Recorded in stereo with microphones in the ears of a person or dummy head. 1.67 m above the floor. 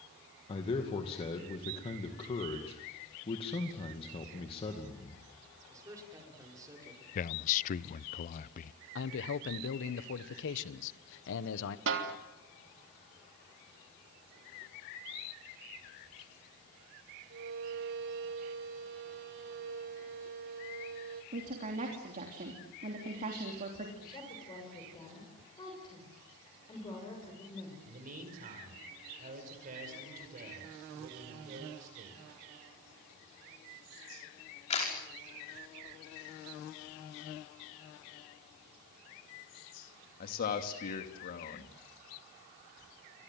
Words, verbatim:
I therefore said with a kind of courage which sometimes helped me suddenly, His first patent on the subject. Down the street went Calliope. I am to help in building the fortifications, and as I... We took our next objection when the confessions were put. Shepherds want to take down five tests and broader a couple more. In the meantime, Herod's affairs in Judea were in a growing state. I saw a spear thrown.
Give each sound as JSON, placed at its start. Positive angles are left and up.
{"t": 0.5, "sound": "a man speaking", "side_deg": 30, "distance_m": 2.0}
{"t": 5.7, "sound": "a man speaking", "side_deg": -20, "distance_m": 6.5}
{"t": 7.2, "sound": "a man speaking", "side_deg": 40, "distance_m": 0.8}
{"t": 8.9, "sound": "a man speaking", "side_deg": 70, "distance_m": 1.4}
{"t": 11.9, "sound": "a snare drum", "side_deg": -70, "distance_m": 3.5}
{"t": 17.3, "sound": "a violin", "side_deg": -55, "distance_m": 2.0}
{"t": 21.3, "sound": "a woman speaking", "side_deg": -45, "distance_m": 3.0}
{"t": 24.0, "sound": "a woman speaking", "side_deg": 25, "distance_m": 6.5}
{"t": 27.9, "sound": "a man speaking", "side_deg": -45, "distance_m": 5.0}
{"t": 34.7, "sound": "a camera shutter", "side_deg": 35, "distance_m": 5.0}
{"t": 40.2, "sound": "a man speaking", "side_deg": 45, "distance_m": 2.5}